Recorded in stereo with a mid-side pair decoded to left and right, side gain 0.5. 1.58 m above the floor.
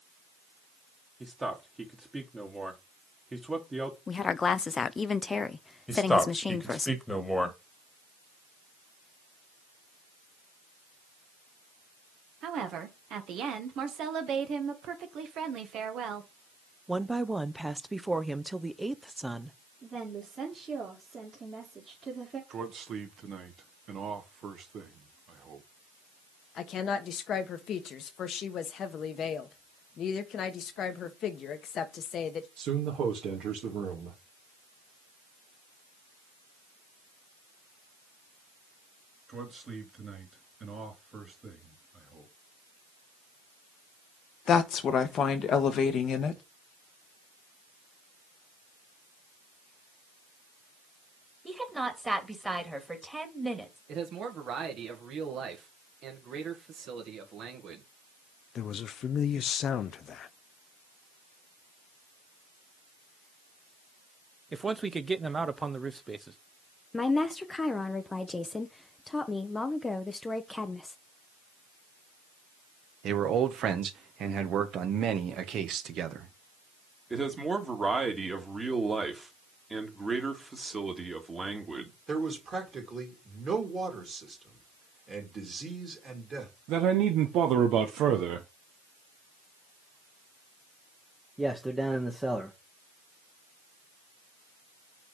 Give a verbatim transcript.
He stopped. He could speak no more. He swept the out... We had our glasses out, even Terry, he setting stopped. his machine he for us. He could speak no more. However, at the end, Marcella bade him a perfectly friendly farewell. One by one passed before him till the eighth son. Then Lucentio sent a message to the vicar. Short sleep tonight, and off first thing, I hope. I cannot describe her features, for she was heavily veiled. Neither can I describe her figure, except to say that... Soon the host enters the room. Short sleep tonight, and off first thing, I hope. That's what I find elevating in it. He had not sat beside her for ten minutes. It has more variety of real life, and greater facility of language. There was a familiar sound to that. If once we could get them out upon the roof spaces. My master Chiron, replied Jason, taught me long ago the story of Cadmus. They were old friends and had worked on many a case together. It has more variety of real life and greater facility of language. There was practically no water system, and disease and death. That I needn't bother about further. Yes, they're down in the cellar.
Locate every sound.
1.2 s a man speaking: 20° right, 1.6 m
4.1 s a woman speaking: 35° left, 0.6 m
5.9 s a man speaking: 15° left, 1.6 m
12.4 s a woman speaking: 60° right, 1.5 m
16.9 s a woman speaking: 10° right, 0.7 m
19.8 s a woman speaking: 35° right, 2.5 m
22.5 s a man speaking: 55° right, 1.4 m
26.6 s a woman speaking: 55° left, 1.2 m
32.6 s a man speaking: 70° right, 2.5 m
39.3 s a man speaking: 35° right, 3.5 m
44.5 s a woman speaking: 55° left, 1.1 m
51.5 s a woman speaking: 15° right, 2 m
53.9 s a man speaking: 55° right, 1.8 m
58.5 s a man speaking: 55° left, 0.6 m
64.5 s a man speaking: 30° right, 0.7 m
66.9 s a woman speaking: 25° left, 0.7 m
73.0 s a man speaking: 55° right, 1.3 m
77.1 s a man speaking: 30° right, 2 m
82.1 s a man speaking: 40° right, 3 m
86.7 s a man speaking: 70° right, 0.9 m
91.4 s a man speaking: 10° right, 1.1 m